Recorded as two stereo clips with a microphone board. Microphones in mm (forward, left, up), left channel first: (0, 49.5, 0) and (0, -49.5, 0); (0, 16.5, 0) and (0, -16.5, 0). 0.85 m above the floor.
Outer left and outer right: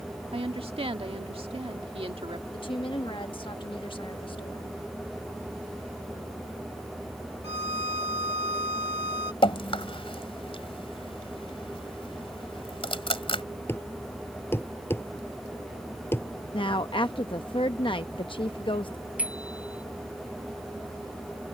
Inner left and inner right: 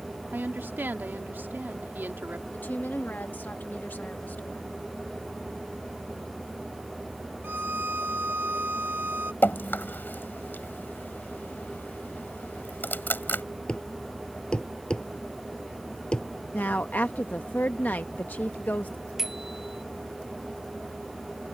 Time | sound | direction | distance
0.3 | a woman speaking | 75° right (ahead or behind) | ?
2.5 | a woman speaking | 60° left (ahead or behind) | ?
7.4 | a violin | 80° right | ?
9.4 | dripping | 70° left (ahead or behind) | ?
13.7 | a thud | 25° left (ahead or behind) | ?
16.5 | a woman speaking | 60° left (ahead or behind) | ?
19.2 | a bicycle bell | 10° right (ahead or behind) | ?